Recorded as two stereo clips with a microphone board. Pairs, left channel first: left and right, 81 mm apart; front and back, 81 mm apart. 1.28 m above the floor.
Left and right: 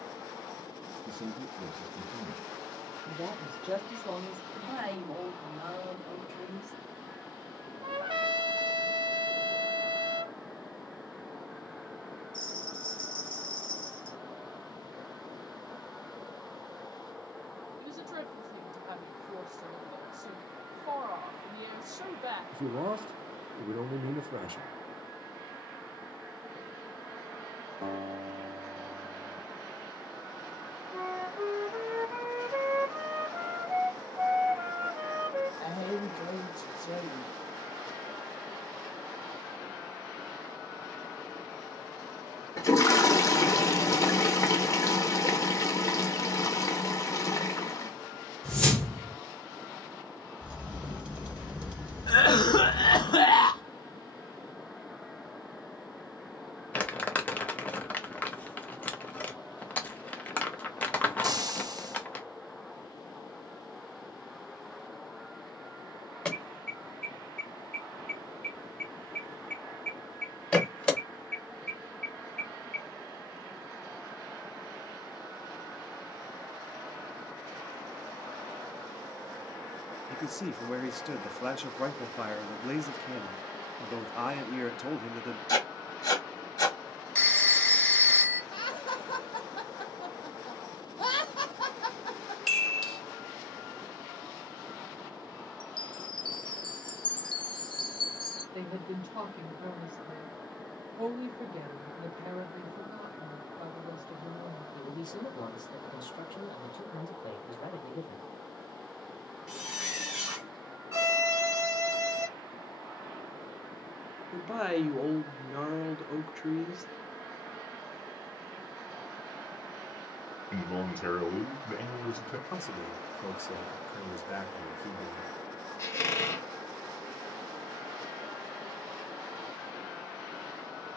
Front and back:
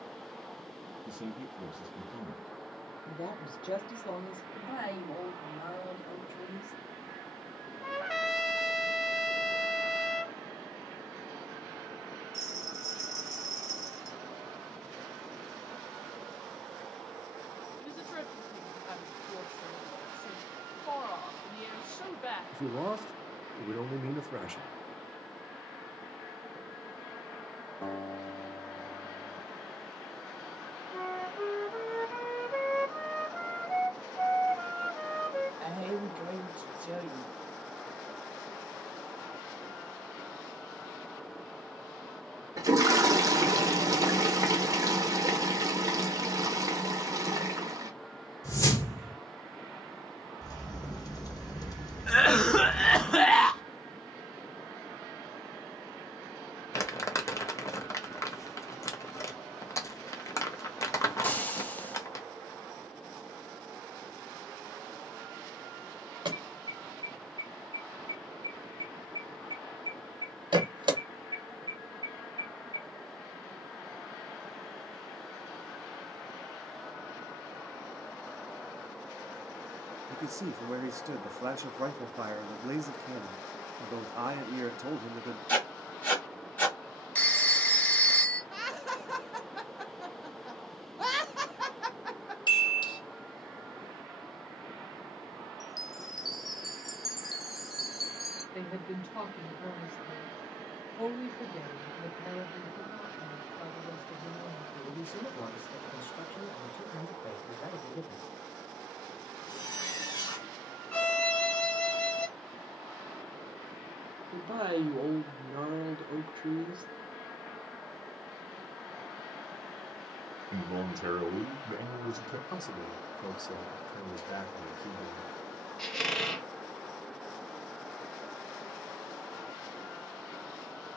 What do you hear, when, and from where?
1.1 s a man speaking: 100° right, 1.0 m
3.1 s a woman speaking: 15° right, 0.8 m
4.5 s a woman speaking: 40° right, 1.6 m
7.8 s a trumpet: 90° right, 0.5 m
12.3 s a bell: 85° left, 1.0 m
17.8 s a woman speaking: 70° right, 0.6 m
22.5 s a man speaking: 95° right, 0.5 m
27.8 s a guitar: 60° right, 1.2 m
30.9 s a flute: 60° right, 0.6 m
35.6 s a man speaking: 110° left, 0.9 m
42.6 s a toilet flushing: 140° left, 0.6 m
48.4 s a whoosh: 15° left, 1.1 m
50.4 s a crack: 20° right, 1.7 m
52.1 s a cough: 80° left, 0.5 m
56.7 s crumpling: 25° left, 0.6 m
61.2 s frying: 65° right, 0.5 m
66.2 s an alarm: 170° left, 0.8 m
80.1 s a man speaking: 175° right, 0.5 m
85.5 s writing: 65° left, 1.2 m
87.2 s a phone ringing: 45° left, 0.6 m
88.5 s laughter: 90° left, 0.6 m
92.5 s a chime: straight ahead, 1.1 m
95.6 s a chime: 95° left, 0.5 m
98.5 s a woman speaking: 70° right, 1.5 m
104.7 s a man speaking: 65° left, 1.0 m
109.5 s a zipper: 15° right, 1.7 m
110.9 s a violin: 65° right, 0.7 m
114.3 s a woman speaking: 175° right, 0.6 m
120.5 s a man speaking: 160° left, 0.9 m
122.5 s a man speaking: 30° left, 0.7 m
125.8 s a squeak: 80° left, 0.6 m